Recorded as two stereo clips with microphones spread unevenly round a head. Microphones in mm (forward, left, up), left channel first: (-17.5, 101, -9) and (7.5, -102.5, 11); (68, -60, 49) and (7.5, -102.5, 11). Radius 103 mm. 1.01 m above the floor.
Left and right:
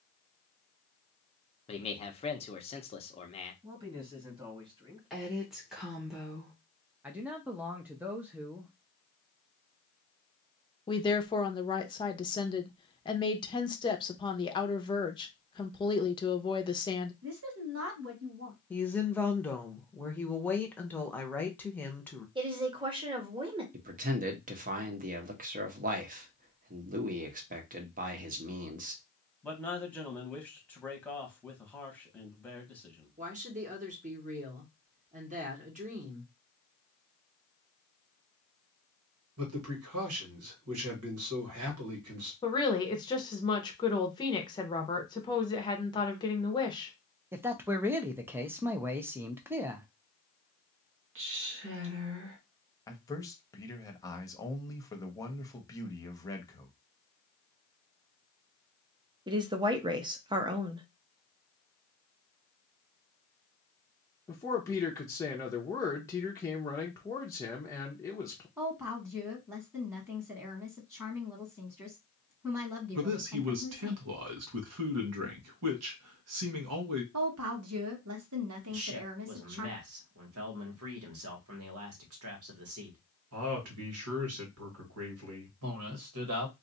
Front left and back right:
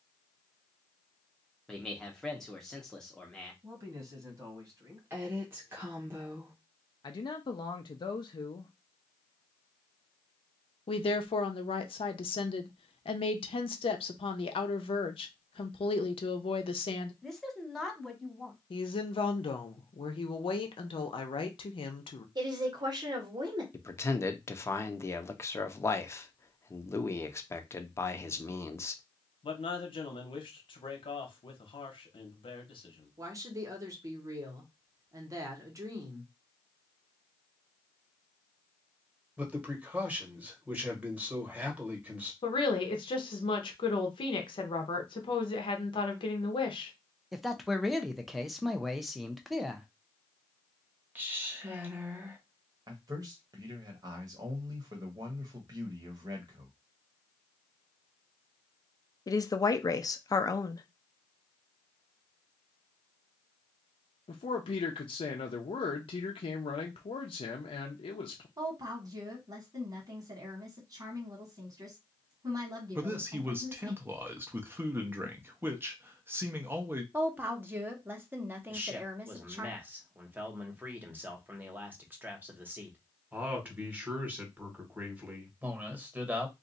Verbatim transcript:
But you may have friends who are senseless or mad. Sloppiness isn't always strength. Edit combo. I do not belong to those who... We therefore on the right side descended, and made ten steps upon the outer verge, completely to avoid the sand. This is not what you want. He is in Vendôme, where he will wait until I write to him to... It is a question of women. He pretended to find the elixir of life, and Louis expected by his means. But neither gentleman wished to break off with a harsh and bare decision. Why should the others be real, and that a dream? But the precautions which have been so happily cons- But really, it's just as much good old Phoenix, said Robert. Suppose it hadn't thought of getting the wish. If that were really the case, my way seemed clear. Cheddar. At first, Peter had eyes only for the wonderful beauty of Redcoat. It is the white race, our own. Before Peter could say another word, Teeter came running towards him, and it was... Oh, pardieu, less than nothing, said Aramis, a charming little seamstress, whom I love dearly. For this he was tantalized with food and drink, which, seeming always... Oh, pardieu, less than nothing, said Aramis, a charming... was a mess when Feldman freed himself from the elastic straps of the seat. Ah, to be sure, said Burger gravely. Mona stood up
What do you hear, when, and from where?
1.7 s a man speaking: 145° left, 0.7 m
3.6 s a man speaking: 150° right, 1.6 m
5.1 s a woman speaking: 175° right, 0.9 m
7.0 s a man speaking: straight ahead, 0.5 m
10.9 s a woman speaking: 30° left, 0.6 m
17.2 s a woman speaking: 65° right, 1.5 m
18.7 s a woman speaking: 20° left, 0.8 m
22.4 s a woman speaking: 150° right, 1.2 m
23.7 s a man speaking: 30° right, 0.8 m
29.4 s a man speaking: 20° left, 1.1 m
33.2 s a woman speaking: 140° right, 1.2 m
39.4 s a man speaking: 85° right, 1.5 m
42.4 s a woman speaking: 45° left, 0.8 m
47.3 s a man speaking: 165° right, 0.5 m
51.1 s a woman speaking: 105° right, 1.5 m
52.9 s a man speaking: 170° left, 0.9 m
59.3 s a woman speaking: 10° right, 0.6 m
64.3 s a man speaking: 25° left, 0.6 m
68.6 s a woman speaking: 165° right, 1.4 m
73.0 s a man speaking: 90° right, 0.9 m
77.1 s a woman speaking: 95° right, 1.2 m
78.7 s a man speaking: 95° right, 1.3 m
83.3 s a man speaking: 90° right, 1.6 m
85.6 s a man speaking: 85° right, 1.5 m